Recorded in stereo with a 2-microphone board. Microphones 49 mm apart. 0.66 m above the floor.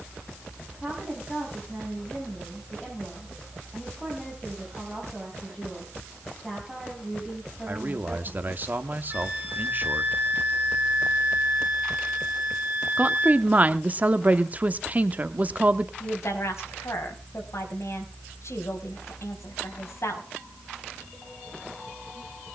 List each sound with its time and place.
0.7 s a woman speaking: centre (ahead or behind), 6 m
7.7 s a man speaking: 40° right (ahead or behind), 1.4 m
9.1 s a flute: 30° right (ahead or behind), 2 m
13.0 s a woman speaking: 35° right (ahead or behind), 1.1 m
16.0 s a woman speaking: 75° left (ahead or behind), 4.5 m